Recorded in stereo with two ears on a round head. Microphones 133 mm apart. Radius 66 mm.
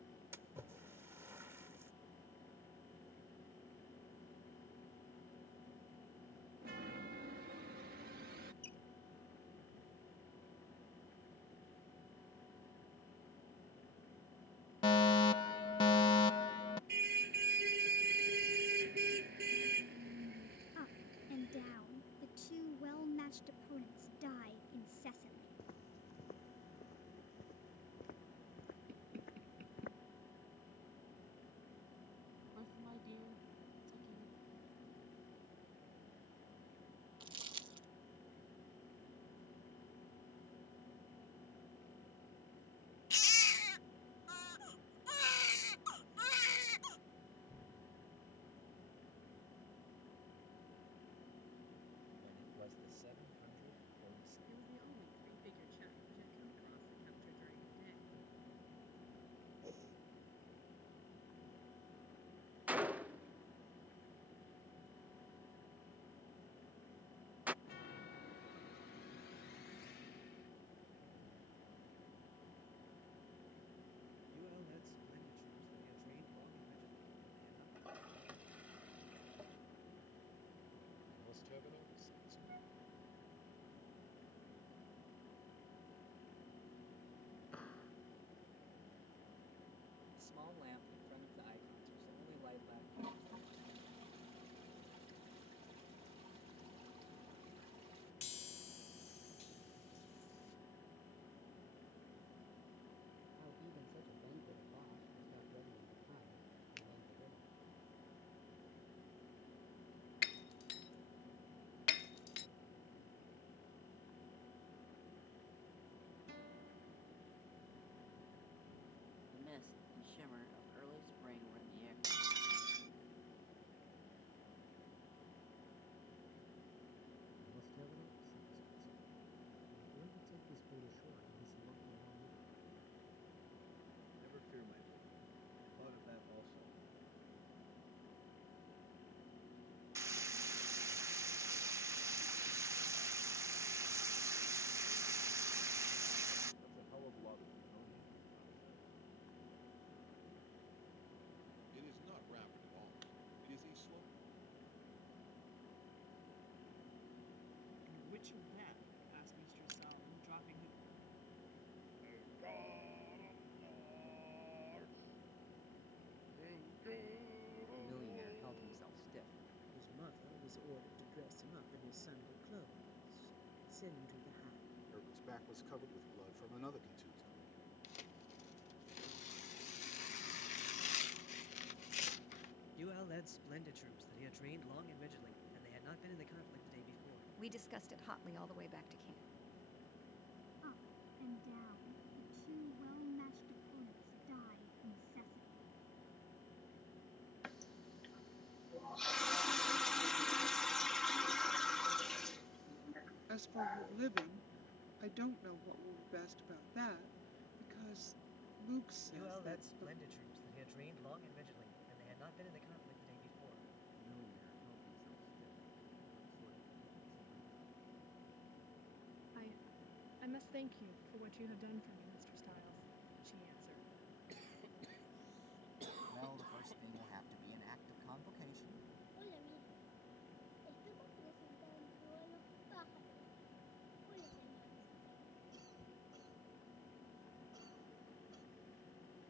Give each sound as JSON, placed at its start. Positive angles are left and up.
{"t": 0.3, "sound": "a splash", "side_deg": -15}
{"t": 6.6, "sound": "a chime", "side_deg": -70}
{"t": 8.6, "sound": "a squeak", "side_deg": 15}
{"t": 14.8, "sound": "a fire alarm", "side_deg": 30}
{"t": 16.9, "sound": "a car horn", "side_deg": -80}
{"t": 20.8, "sound": "a woman speaking", "side_deg": 60}
{"t": 25.6, "sound": "footsteps", "side_deg": 40}
{"t": 28.9, "sound": "knocking", "side_deg": -65}
{"t": 32.5, "sound": "a woman speaking", "side_deg": -30}
{"t": 37.2, "sound": "crumpling", "side_deg": -35}
{"t": 43.1, "sound": "a baby crying", "side_deg": 20}
{"t": 47.5, "sound": "an explosion", "side_deg": 20}
{"t": 52.2, "sound": "a man speaking", "side_deg": -55}
{"t": 54.5, "sound": "a woman speaking", "side_deg": -65}
{"t": 59.6, "sound": "a whoosh", "side_deg": -20}
{"t": 62.7, "sound": "a gunshot", "side_deg": -10}
{"t": 67.6, "sound": "a chime", "side_deg": 75}
{"t": 74.3, "sound": "a man speaking", "side_deg": -55}
{"t": 77.8, "sound": "a toilet flushing", "side_deg": -10}
{"t": 81.1, "sound": "a man speaking", "side_deg": 60}
{"t": 82.5, "sound": "a flute", "side_deg": -80}
{"t": 87.5, "sound": "a clap", "side_deg": 10}
{"t": 90.1, "sound": "a man speaking", "side_deg": -40}
{"t": 92.9, "sound": "a toilet flushing", "side_deg": -40}
{"t": 98.2, "sound": "a chime", "side_deg": 45}
{"t": 103.4, "sound": "a man speaking", "side_deg": -35}
{"t": 106.8, "sound": "a finger snap", "side_deg": 5}
{"t": 110.2, "sound": "breaking glass", "side_deg": 75}
{"t": 116.3, "sound": "a guitar", "side_deg": -75}
{"t": 119.3, "sound": "a man speaking", "side_deg": -10}
{"t": 122.0, "sound": "dishes clattering", "side_deg": -25}
{"t": 127.4, "sound": "a man speaking", "side_deg": -25}
{"t": 134.2, "sound": "a man speaking", "side_deg": -70}
{"t": 139.9, "sound": "frying", "side_deg": -20}
{"t": 146.6, "sound": "a man speaking", "side_deg": 60}
{"t": 151.7, "sound": "a man speaking", "side_deg": -45}
{"t": 153.0, "sound": "a clap", "side_deg": -90}
{"t": 157.9, "sound": "a woman speaking", "side_deg": -50}
{"t": 159.7, "sound": "crushing", "side_deg": -20}
{"t": 162.0, "sound": "singing", "side_deg": -15}
{"t": 167.8, "sound": "a man speaking", "side_deg": 0}
{"t": 169.7, "sound": "a woman speaking", "side_deg": -20}
{"t": 174.9, "sound": "a man speaking", "side_deg": 0}
{"t": 177.8, "sound": "tearing paper", "side_deg": 50}
{"t": 182.8, "sound": "a man speaking", "side_deg": 75}
{"t": 187.4, "sound": "a woman speaking", "side_deg": -5}
{"t": 190.6, "sound": "a woman speaking", "side_deg": -90}
{"t": 197.4, "sound": "a running tap", "side_deg": 5}
{"t": 203.3, "sound": "a woman speaking", "side_deg": -90}
{"t": 209.1, "sound": "a man speaking", "side_deg": -5}
{"t": 214.0, "sound": "a man speaking", "side_deg": -20}
{"t": 219.3, "sound": "a woman speaking", "side_deg": -65}
{"t": 224.3, "sound": "a cough", "side_deg": -45}
{"t": 226.1, "sound": "a man speaking", "side_deg": -25}
{"t": 229.2, "sound": "a child speaking", "side_deg": 20}
{"t": 234.2, "sound": "a cough", "side_deg": -25}